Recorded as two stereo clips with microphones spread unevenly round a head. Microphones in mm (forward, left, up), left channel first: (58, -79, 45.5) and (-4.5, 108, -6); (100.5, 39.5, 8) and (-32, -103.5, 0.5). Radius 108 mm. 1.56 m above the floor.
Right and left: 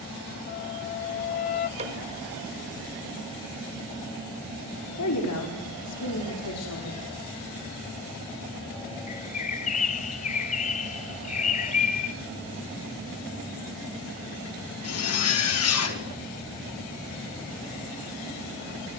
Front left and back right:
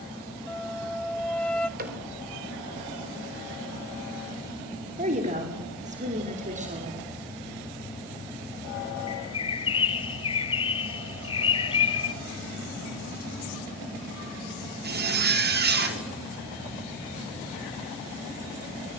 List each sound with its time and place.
0.5 s a flute: 35° right, 1.5 m
1.8 s a cupboard door: 175° left, 5 m
5.0 s a woman speaking: 80° right, 5 m
9.1 s a bird: 15° right, 2.5 m
14.8 s a zipper: 95° right, 5 m